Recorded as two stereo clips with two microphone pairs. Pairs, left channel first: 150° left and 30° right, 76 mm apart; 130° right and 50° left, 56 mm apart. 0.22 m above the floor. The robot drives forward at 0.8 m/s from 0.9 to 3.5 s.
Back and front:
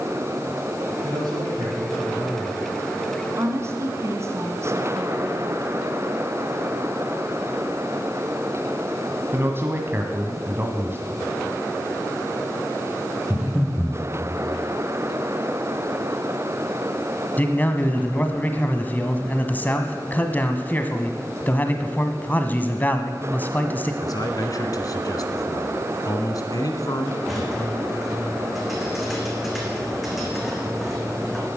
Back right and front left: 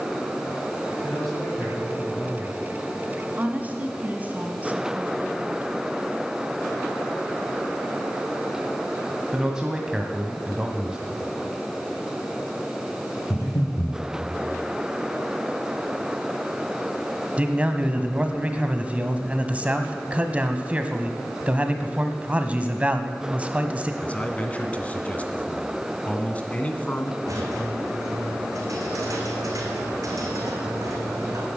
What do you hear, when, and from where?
1.0 s a man speaking: 45° right, 8.5 m; by 2.7 s 55° right, 7.5 m
3.4 s a woman speaking: straight ahead, 2 m
9.3 s a man speaking: 15° right, 1.6 m
13.3 s breathing: 110° right, 4.5 m
17.4 s a man speaking: 100° left, 1.4 m
24.0 s a man speaking: 170° left, 1.7 m
27.2 s a squeak: 55° left, 2.5 m